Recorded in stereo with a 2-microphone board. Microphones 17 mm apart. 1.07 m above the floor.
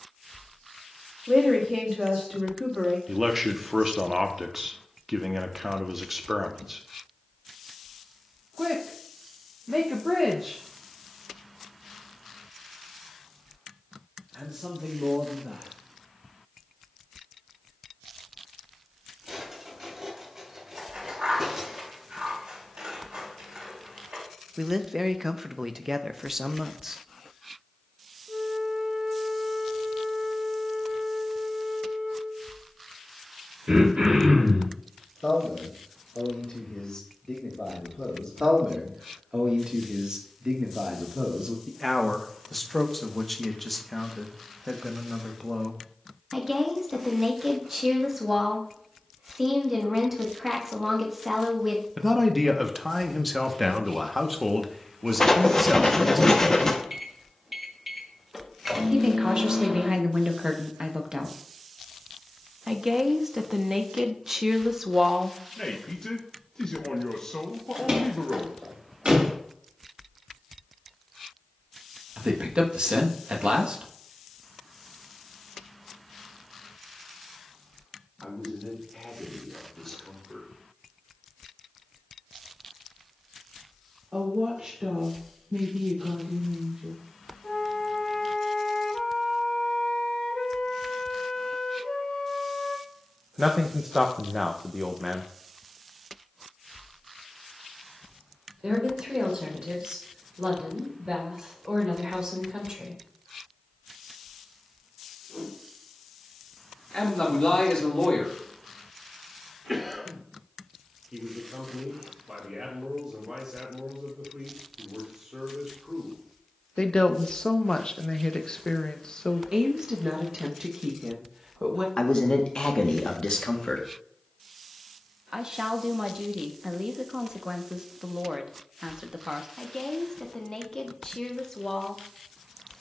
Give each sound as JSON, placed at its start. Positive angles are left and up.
{"t": 1.3, "sound": "a woman speaking", "side_deg": -20, "distance_m": 1.7}
{"t": 3.1, "sound": "a man speaking", "side_deg": -20, "distance_m": 0.7}
{"t": 8.6, "sound": "a woman speaking", "side_deg": -20, "distance_m": 0.7}
{"t": 14.3, "sound": "a man speaking", "side_deg": -35, "distance_m": 0.8}
{"t": 19.3, "sound": "a drawer", "side_deg": -25, "distance_m": 2.0}
{"t": 20.8, "sound": "scissors", "side_deg": -75, "distance_m": 2.5}
{"t": 24.6, "sound": "a man speaking", "side_deg": -20, "distance_m": 0.5}
{"t": 28.3, "sound": "a flute", "side_deg": -30, "distance_m": 0.6}
{"t": 33.7, "sound": "throat clearing", "side_deg": -70, "distance_m": 4.0}
{"t": 35.2, "sound": "a man speaking", "side_deg": 55, "distance_m": 3.0}
{"t": 38.4, "sound": "a man speaking", "side_deg": -65, "distance_m": 1.5}
{"t": 41.7, "sound": "a man speaking", "side_deg": 10, "distance_m": 0.9}
{"t": 46.3, "sound": "a woman speaking", "side_deg": -10, "distance_m": 1.2}
{"t": 52.0, "sound": "a man speaking", "side_deg": -10, "distance_m": 0.9}
{"t": 55.2, "sound": "writing", "side_deg": 40, "distance_m": 0.8}
{"t": 56.9, "sound": "a microwave", "side_deg": -20, "distance_m": 1.0}
{"t": 58.9, "sound": "a woman speaking", "side_deg": -40, "distance_m": 0.9}
{"t": 62.7, "sound": "a woman speaking", "side_deg": -20, "distance_m": 0.8}
{"t": 65.6, "sound": "a man speaking", "side_deg": 35, "distance_m": 0.8}
{"t": 67.8, "sound": "a door slam", "side_deg": -80, "distance_m": 1.5}
{"t": 72.2, "sound": "a man speaking", "side_deg": -75, "distance_m": 1.1}
{"t": 78.2, "sound": "a man speaking", "side_deg": 25, "distance_m": 2.0}
{"t": 84.1, "sound": "a woman speaking", "side_deg": -70, "distance_m": 3.0}
{"t": 87.4, "sound": "a flute", "side_deg": 70, "distance_m": 1.4}
{"t": 93.4, "sound": "a man speaking", "side_deg": -20, "distance_m": 0.5}
{"t": 98.6, "sound": "a woman speaking", "side_deg": -45, "distance_m": 3.5}
{"t": 105.3, "sound": "a whoosh", "side_deg": 0, "distance_m": 3.0}
{"t": 106.9, "sound": "a man speaking", "side_deg": 65, "distance_m": 1.8}
{"t": 109.7, "sound": "a cough", "side_deg": -5, "distance_m": 1.3}
{"t": 111.1, "sound": "a man speaking", "side_deg": -60, "distance_m": 1.6}
{"t": 116.8, "sound": "a woman speaking", "side_deg": 45, "distance_m": 0.7}
{"t": 119.5, "sound": "a woman speaking", "side_deg": -40, "distance_m": 0.9}
{"t": 122.0, "sound": "a man speaking", "side_deg": 65, "distance_m": 1.0}
{"t": 125.3, "sound": "a woman speaking", "side_deg": -45, "distance_m": 0.8}
{"t": 129.6, "sound": "a woman speaking", "side_deg": 30, "distance_m": 0.9}